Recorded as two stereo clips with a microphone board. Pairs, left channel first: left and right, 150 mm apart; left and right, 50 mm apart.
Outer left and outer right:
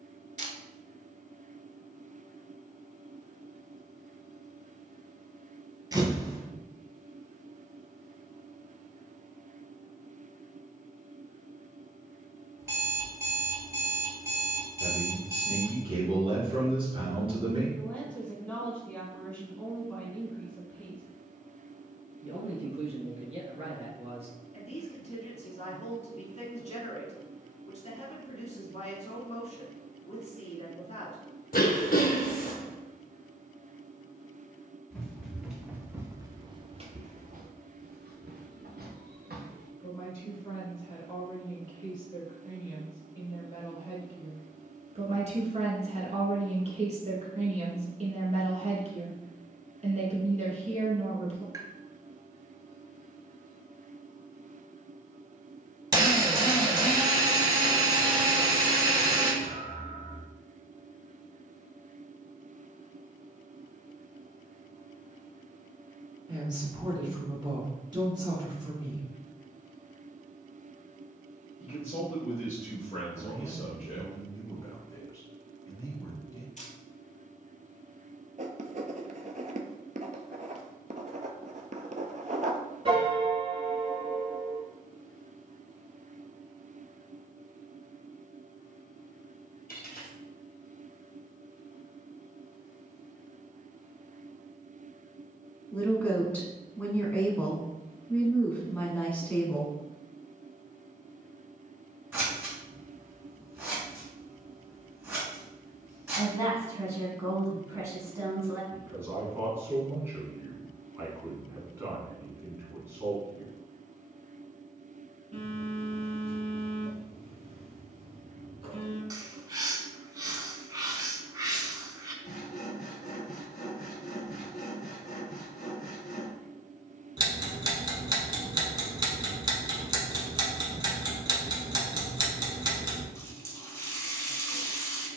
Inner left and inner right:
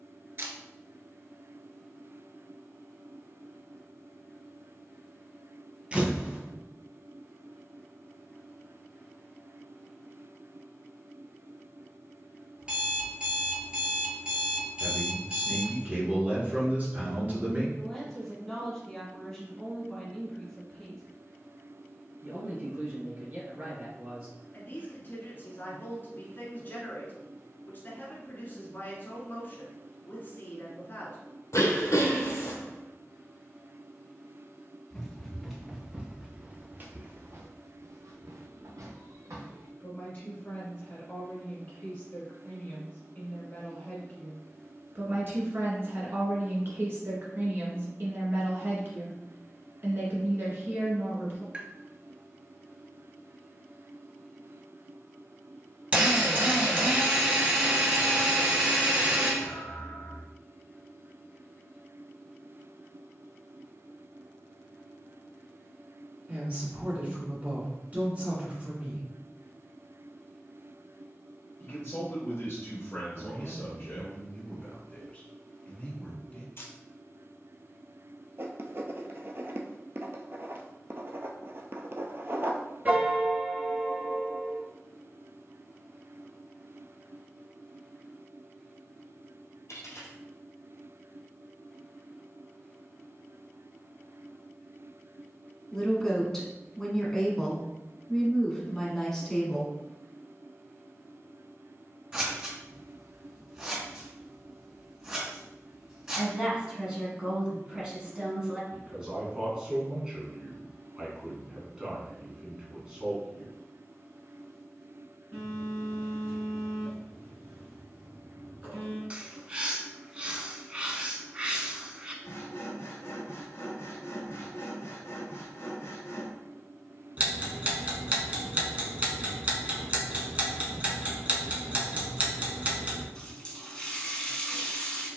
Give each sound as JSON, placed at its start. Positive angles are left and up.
{"t": 0.4, "sound": "a camera shutter", "side_deg": -50, "distance_m": 0.6}
{"t": 5.9, "sound": "a camera shutter", "side_deg": -25, "distance_m": 0.9}
{"t": 12.6, "sound": "an alarm clock", "side_deg": -15, "distance_m": 1.5}
{"t": 14.8, "sound": "a man speaking", "side_deg": -35, "distance_m": 1.7}
{"t": 17.8, "sound": "a woman speaking", "side_deg": 10, "distance_m": 1.6}
{"t": 22.2, "sound": "a man speaking", "side_deg": -45, "distance_m": 2.0}
{"t": 24.5, "sound": "a woman speaking", "side_deg": 40, "distance_m": 1.4}
{"t": 31.5, "sound": "throat clearing", "side_deg": 70, "distance_m": 0.9}
{"t": 34.9, "sound": "running footsteps", "side_deg": 5, "distance_m": 1.5}
{"t": 39.8, "sound": "a woman speaking", "side_deg": 25, "distance_m": 1.3}
{"t": 45.0, "sound": "a woman speaking", "side_deg": -45, "distance_m": 1.4}
{"t": 51.5, "sound": "tapping", "side_deg": -25, "distance_m": 0.6}
{"t": 55.9, "sound": "a drill", "side_deg": -25, "distance_m": 1.6}
{"t": 59.4, "sound": "a thud", "side_deg": 85, "distance_m": 1.5}
{"t": 66.3, "sound": "a woman speaking", "side_deg": -30, "distance_m": 1.9}
{"t": 71.6, "sound": "a man speaking", "side_deg": 45, "distance_m": 1.9}
{"t": 73.1, "sound": "a man speaking", "side_deg": 25, "distance_m": 1.2}
{"t": 76.6, "sound": "a camera shutter", "side_deg": 50, "distance_m": 0.9}
{"t": 78.4, "sound": "writing", "side_deg": -50, "distance_m": 0.6}
{"t": 82.8, "sound": "a piano", "side_deg": -35, "distance_m": 1.0}
{"t": 89.7, "sound": "a dropped coin", "side_deg": 75, "distance_m": 1.4}
{"t": 95.7, "sound": "a woman speaking", "side_deg": 10, "distance_m": 1.0}
{"t": 102.1, "sound": "scissors", "side_deg": -15, "distance_m": 2.0}
{"t": 106.2, "sound": "a woman speaking", "side_deg": -20, "distance_m": 1.3}
{"t": 108.7, "sound": "a man speaking", "side_deg": -15, "distance_m": 1.3}
{"t": 115.3, "sound": "a phone buzzing", "side_deg": -40, "distance_m": 1.8}
{"t": 119.1, "sound": "a bird", "side_deg": -25, "distance_m": 0.6}
{"t": 122.2, "sound": "sawing", "side_deg": 65, "distance_m": 0.8}
{"t": 127.2, "sound": "ticking", "side_deg": -25, "distance_m": 1.1}
{"t": 133.2, "sound": "a running tap", "side_deg": 20, "distance_m": 0.8}